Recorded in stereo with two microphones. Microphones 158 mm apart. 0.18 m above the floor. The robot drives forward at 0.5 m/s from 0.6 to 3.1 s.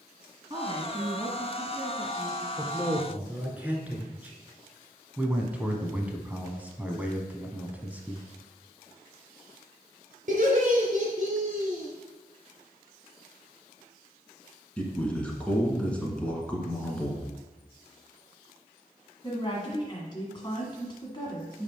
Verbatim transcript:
The floor, I can't do it. We went toward the Winter Palace by way of the Maltinsky. It was as cold as a block of marble. Then Raggedy Andy climbed into the gutter and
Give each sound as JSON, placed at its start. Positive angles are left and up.
{"t": 0.5, "sound": "a woman speaking", "side_deg": -30, "distance_m": 1.3}
{"t": 2.6, "sound": "a man speaking", "side_deg": -10, "distance_m": 2.0}
{"t": 5.2, "sound": "a man speaking", "side_deg": -10, "distance_m": 1.1}
{"t": 10.3, "sound": "laughter", "side_deg": -50, "distance_m": 2.5}
{"t": 14.8, "sound": "a man speaking", "side_deg": 5, "distance_m": 1.7}
{"t": 19.2, "sound": "a woman speaking", "side_deg": 30, "distance_m": 1.8}